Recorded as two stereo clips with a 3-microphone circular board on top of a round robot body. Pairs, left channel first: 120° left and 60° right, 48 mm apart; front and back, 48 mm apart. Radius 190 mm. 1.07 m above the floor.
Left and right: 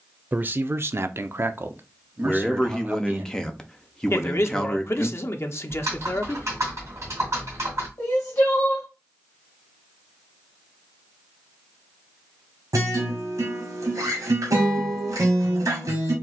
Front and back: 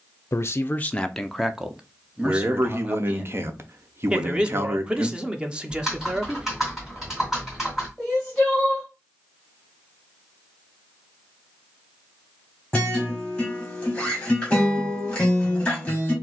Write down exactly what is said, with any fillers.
The receiver snapped and crackled. Mercer Wherever he went in, in camp, he if would there encounter... Is no criticism against suggestive therapy? Please don't!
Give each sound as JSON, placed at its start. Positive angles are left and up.
{"t": 0.3, "sound": "a man speaking", "azimuth_deg": -15, "distance_m": 0.6}
{"t": 2.2, "sound": "a man speaking", "azimuth_deg": -165, "distance_m": 1.1}
{"t": 4.1, "sound": "a man speaking", "azimuth_deg": 115, "distance_m": 1.0}
{"t": 5.7, "sound": "typing on a keyboard", "azimuth_deg": -95, "distance_m": 1.7}
{"t": 8.0, "sound": "crying", "azimuth_deg": 95, "distance_m": 1.3}
{"t": 12.7, "sound": "a guitar", "azimuth_deg": -70, "distance_m": 1.4}